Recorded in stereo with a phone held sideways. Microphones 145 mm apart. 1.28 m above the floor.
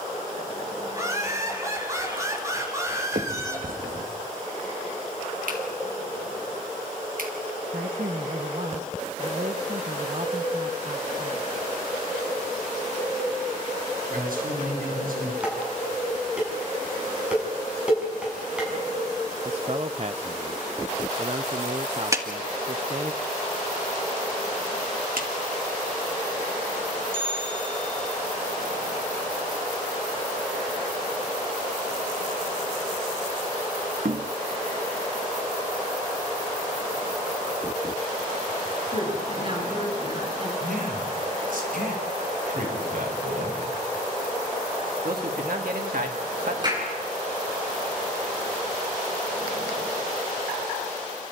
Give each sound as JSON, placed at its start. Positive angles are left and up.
{"t": 0.9, "sound": "laughter", "side_deg": -20, "distance_m": 6.0}
{"t": 3.1, "sound": "a finger snap", "side_deg": -70, "distance_m": 2.5}
{"t": 7.7, "sound": "a man speaking", "side_deg": -60, "distance_m": 1.2}
{"t": 14.1, "sound": "a man speaking", "side_deg": -85, "distance_m": 8.5}
{"t": 15.4, "sound": "dishes clattering", "side_deg": -10, "distance_m": 7.5}
{"t": 19.4, "sound": "a man speaking", "side_deg": -45, "distance_m": 0.7}
{"t": 22.1, "sound": "a clap", "side_deg": -20, "distance_m": 2.0}
{"t": 25.2, "sound": "a clap", "side_deg": -80, "distance_m": 2.5}
{"t": 27.1, "sound": "a bell", "side_deg": -80, "distance_m": 5.0}
{"t": 34.0, "sound": "knocking", "side_deg": -60, "distance_m": 0.5}
{"t": 38.9, "sound": "a woman speaking", "side_deg": -40, "distance_m": 9.0}
{"t": 40.6, "sound": "a man speaking", "side_deg": -75, "distance_m": 8.0}
{"t": 45.0, "sound": "a man speaking", "side_deg": -80, "distance_m": 3.0}
{"t": 46.6, "sound": "a clap", "side_deg": -30, "distance_m": 9.5}